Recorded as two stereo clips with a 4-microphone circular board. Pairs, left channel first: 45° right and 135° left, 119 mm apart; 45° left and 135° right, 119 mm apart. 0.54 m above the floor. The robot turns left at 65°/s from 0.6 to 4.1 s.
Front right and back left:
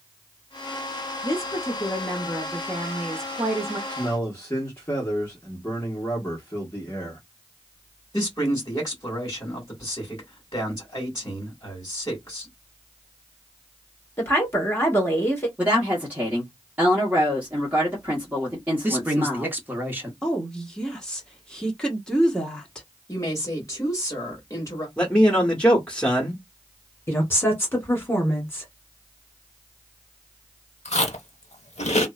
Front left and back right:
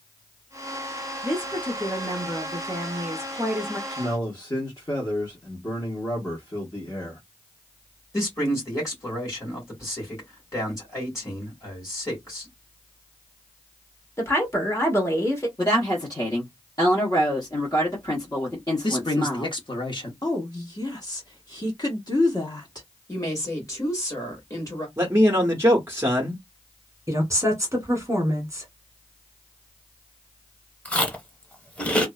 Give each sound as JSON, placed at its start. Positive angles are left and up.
{"t": 1.2, "sound": "a woman speaking", "azimuth_deg": -55, "distance_m": 0.8}
{"t": 3.9, "sound": "a man speaking", "azimuth_deg": 30, "distance_m": 0.9}
{"t": 8.1, "sound": "a man speaking", "azimuth_deg": -5, "distance_m": 1.5}
{"t": 14.2, "sound": "a woman speaking", "azimuth_deg": 5, "distance_m": 1.1}
{"t": 15.6, "sound": "a woman speaking", "azimuth_deg": 75, "distance_m": 1.0}
{"t": 18.8, "sound": "a man speaking", "azimuth_deg": 70, "distance_m": 0.8}
{"t": 20.2, "sound": "a woman speaking", "azimuth_deg": 35, "distance_m": 1.2}
{"t": 23.1, "sound": "a woman speaking", "azimuth_deg": 0, "distance_m": 1.4}
{"t": 25.0, "sound": "a man speaking", "azimuth_deg": -110, "distance_m": 0.6}
{"t": 27.1, "sound": "a woman speaking", "azimuth_deg": -100, "distance_m": 1.2}
{"t": 30.9, "sound": "chewing", "azimuth_deg": -35, "distance_m": 0.6}